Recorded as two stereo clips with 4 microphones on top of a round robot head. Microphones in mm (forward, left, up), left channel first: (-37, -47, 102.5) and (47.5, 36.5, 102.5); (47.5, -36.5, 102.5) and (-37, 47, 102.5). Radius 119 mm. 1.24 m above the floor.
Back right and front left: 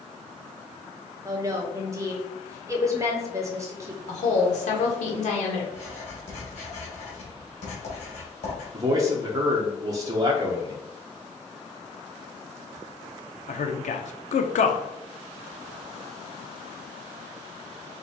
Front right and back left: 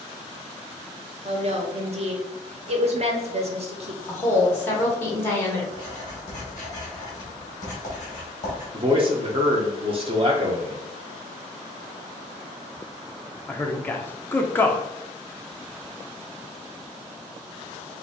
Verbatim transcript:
Oh no, indeed. It was men's business to keep a hole several feet in diameter. The voice of the herd will still echo. I heard him gasp, "Good God!"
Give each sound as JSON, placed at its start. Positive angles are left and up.
{"t": 1.2, "sound": "a woman speaking", "azimuth_deg": 110, "distance_m": 1.1}
{"t": 4.1, "sound": "a woman speaking", "azimuth_deg": -115, "distance_m": 1.7}
{"t": 5.7, "sound": "writing", "azimuth_deg": -105, "distance_m": 2.0}
{"t": 8.7, "sound": "a man speaking", "azimuth_deg": 100, "distance_m": 1.0}
{"t": 13.5, "sound": "a man speaking", "azimuth_deg": -120, "distance_m": 0.7}